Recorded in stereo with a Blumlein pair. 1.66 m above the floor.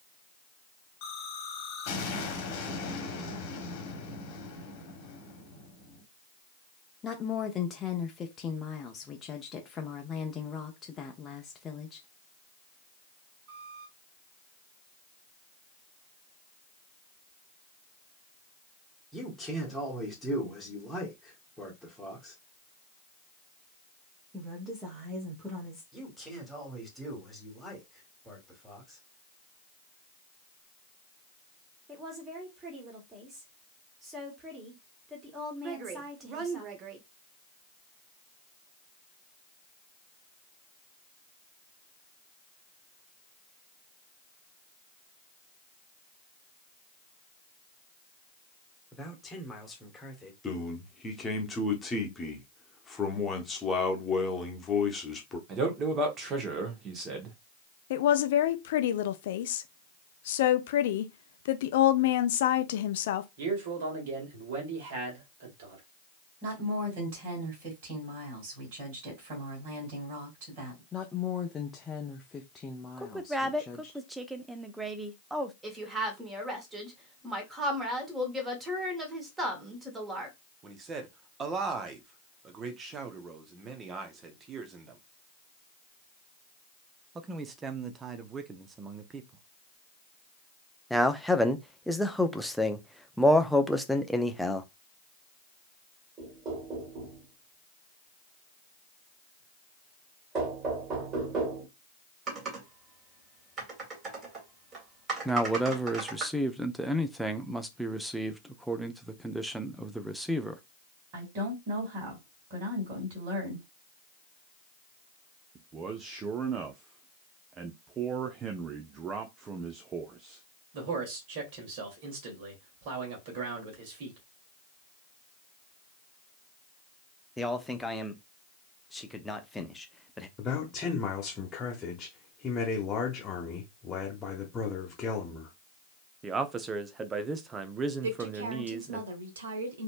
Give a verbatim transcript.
Not more than ten or fifteen miles, we judged it from our landing rock to that last village. You can't always do as you like, barked the fox. He rubbed his eyes and put on his... You can't always do as you like, barked the fox. It was a very pretty little face. So pretty that the old man Gregory, sighed to run, himself. Run, Gregory. About ten miles from Carthage. Soon he came to a teepee, from whence loud wailing voices... I don't know about treasure, he said. It was a very pretty little face, so pretty that the old man sighed to himself. Years rolled on again, and Wendy had a daughter. Not more than ten or fifteen miles, we judged it from our landing rock to that. Not more than ten or fifteen miles. Cook with rabbit, cook with chicken in the gravy. Oh, if you have me arrested, my comrade will give a turn of his thumb to the lark. When he said, alive, a great shout arose, and many eyes had tears in them. How can we stem the tide of wickedness among the people? Now, heaven is the hopeless thing, more hopeless than any hell. Now, whatever is received into anything must be received according to the condition of the receiver. I don't know how, but I'm going to learn. It was sure enough, and poor Henry dropped from his horse. The horse checked himself instantly, plowing up the ground with his feet. They all think I am... She could not finish, but... About ten miles from Carthage, he met a large army led by the brother of Gelimer. The officers had by this time risen Victor from their Carrington's knees and... mother retired in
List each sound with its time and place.
1.0 s an explosion: 45° left, 1.2 m
7.0 s a woman speaking: 25° left, 0.7 m
13.5 s a squeak: 55° right, 2.5 m
19.1 s a man speaking: straight ahead, 1.6 m
24.3 s a woman speaking: 15° right, 1.2 m
25.9 s a man speaking: straight ahead, 2 m
31.9 s a woman speaking: 15° right, 2.0 m
35.6 s a woman speaking: 35° right, 1.0 m
48.9 s a man speaking: 10° left, 1.4 m
50.4 s a man speaking: 15° left, 1.2 m
55.5 s a man speaking: 30° right, 1.4 m
57.9 s a woman speaking: 55° left, 0.5 m
63.4 s a man speaking: 50° right, 2 m
66.4 s a woman speaking: 50° right, 2.5 m
70.9 s a woman speaking: 15° left, 0.6 m
73.0 s a woman speaking: 5° right, 0.7 m
75.6 s a woman speaking: 15° right, 1.6 m
80.6 s a man speaking: 25° right, 0.9 m
87.2 s a man speaking: 20° right, 0.7 m
90.9 s a man speaking: straight ahead, 0.6 m
96.2 s knocking: 25° right, 2 m
102.3 s typing on a keyboard: 25° right, 2 m
105.2 s a man speaking: straight ahead, 0.6 m
111.1 s a woman speaking: 45° right, 2.5 m
115.5 s a man speaking: 25° right, 0.5 m
120.7 s a man speaking: 45° right, 1.9 m
127.4 s a man speaking: 5° left, 0.7 m
130.4 s a man speaking: 20° left, 1.1 m
136.2 s a man speaking: 20° right, 0.5 m
138.0 s a woman speaking: 65° right, 1.0 m